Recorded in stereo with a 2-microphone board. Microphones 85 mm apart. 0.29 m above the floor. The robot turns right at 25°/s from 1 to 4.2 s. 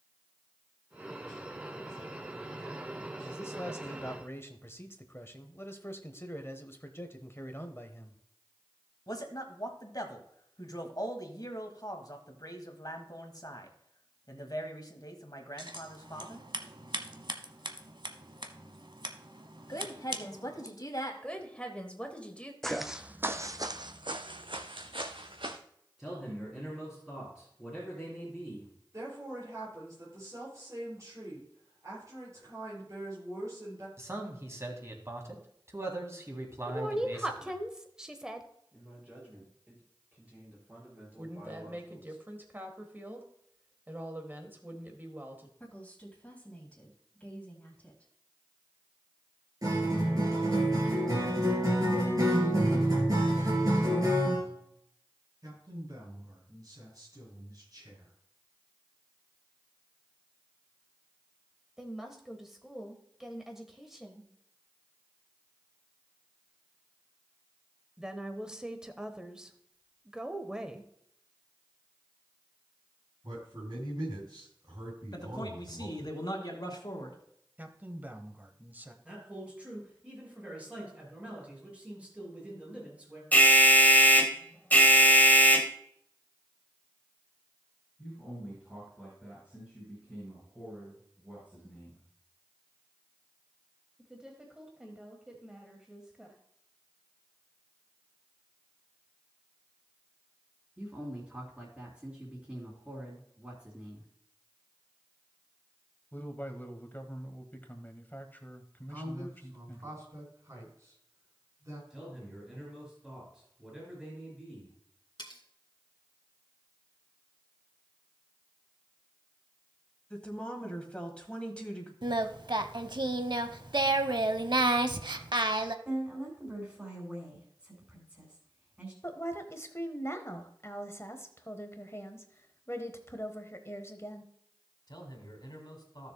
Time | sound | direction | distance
3.2 | a man speaking | 30° left (ahead or behind) | 1.0 m
9.1 | a man speaking | 50° left (ahead or behind) | 1.6 m
15.6 | scissors | 65° right (ahead or behind) | 1.0 m
19.7 | a woman speaking | 50° left (ahead or behind) | 1.9 m
21.2 | a woman speaking | 15° left (ahead or behind) | 1.2 m
22.6 | footsteps | 5° left (ahead or behind) | 0.8 m
26.0 | a man speaking | 5° right (ahead or behind) | 3.5 m
28.9 | a woman speaking | 40° right (ahead or behind) | 5.5 m
34.0 | a man speaking | 35° right (ahead or behind) | 2 m
36.7 | a woman speaking | 10° right (ahead or behind) | 0.9 m
38.7 | a man speaking | 20° right (ahead or behind) | 5.5 m
41.2 | a woman speaking | 25° right (ahead or behind) | 1.4 m
45.6 | a woman speaking | 15° left (ahead or behind) | 2 m
49.6 | a guitar | 45° right (ahead or behind) | 3 m
55.4 | a man speaking | 45° right (ahead or behind) | 5.5 m
61.8 | a woman speaking | 5° right (ahead or behind) | 1.3 m
68.0 | a woman speaking | 10° right (ahead or behind) | 0.9 m
73.2 | a man speaking | 55° right (ahead or behind) | 2.5 m
75.1 | a man speaking | 55° left (ahead or behind) | 2.5 m
77.6 | a man speaking | 20° right (ahead or behind) | 1.1 m
79.0 | a man speaking | 15° right (ahead or behind) | 5.5 m
83.3 | an alarm | 20° left (ahead or behind) | 1.2 m
88.0 | a man speaking | 15° right (ahead or behind) | 4.5 m
94.0 | a woman speaking | 10° right (ahead or behind) | 1.5 m
100.8 | a man speaking | 15° right (ahead or behind) | 2.5 m
106.1 | a man speaking | 25° left (ahead or behind) | 1.3 m
108.9 | a man speaking | 40° right (ahead or behind) | 4 m
111.9 | a man speaking | 10° right (ahead or behind) | 5.5 m
115.2 | cutlery clinking | 65° left (ahead or behind) | 2 m
120.1 | a woman speaking | 15° left (ahead or behind) | 1.7 m
122.0 | singing | 60° right (ahead or behind) | 0.7 m
125.8 | a woman speaking | 15° right (ahead or behind) | 3 m
129.0 | a woman speaking | 30° left (ahead or behind) | 1.0 m
134.9 | a man speaking | 60° left (ahead or behind) | 3 m